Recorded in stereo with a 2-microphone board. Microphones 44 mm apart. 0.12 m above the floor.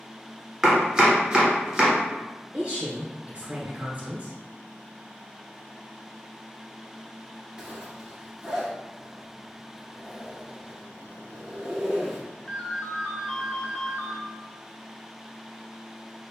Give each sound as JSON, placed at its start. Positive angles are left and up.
{"t": 0.6, "sound": "chopping", "side_deg": -15, "distance_m": 1.3}
{"t": 2.5, "sound": "a woman speaking", "side_deg": -30, "distance_m": 1.6}
{"t": 7.6, "sound": "a zipper", "side_deg": -15, "distance_m": 0.8}
{"t": 12.5, "sound": "a ringtone", "side_deg": 25, "distance_m": 0.5}